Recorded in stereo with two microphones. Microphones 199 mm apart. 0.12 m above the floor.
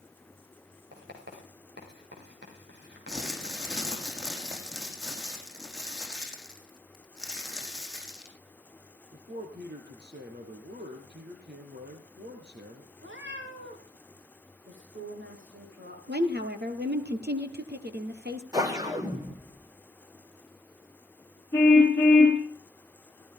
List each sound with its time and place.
0.9 s writing: 65° right (ahead or behind), 7.5 m
3.1 s crumpling: centre (ahead or behind), 4.5 m
9.1 s a man speaking: 60° right (ahead or behind), 2.5 m
13.0 s a cat meowing: 80° right, 4.5 m
14.7 s a woman speaking: 70° right (ahead or behind), 8 m
16.1 s a woman speaking: 60° right (ahead or behind), 2 m
18.5 s a whoosh: 20° right (ahead or behind), 3 m
21.5 s a car horn: 10° left (ahead or behind), 4 m